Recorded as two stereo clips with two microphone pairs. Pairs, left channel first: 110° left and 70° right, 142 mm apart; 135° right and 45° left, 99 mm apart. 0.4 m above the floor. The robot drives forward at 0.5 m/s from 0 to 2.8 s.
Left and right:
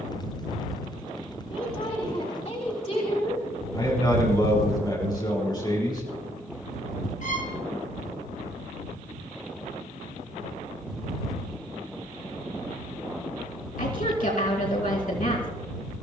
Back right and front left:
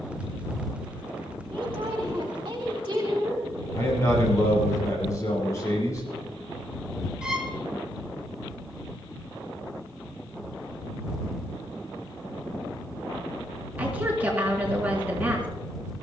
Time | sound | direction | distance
1.5 | a woman speaking | 70° left | 3.5 m
3.7 | a man speaking | 170° left | 8.5 m
7.2 | a violin | 125° left | 1.3 m
13.8 | a woman speaking | 120° left | 4 m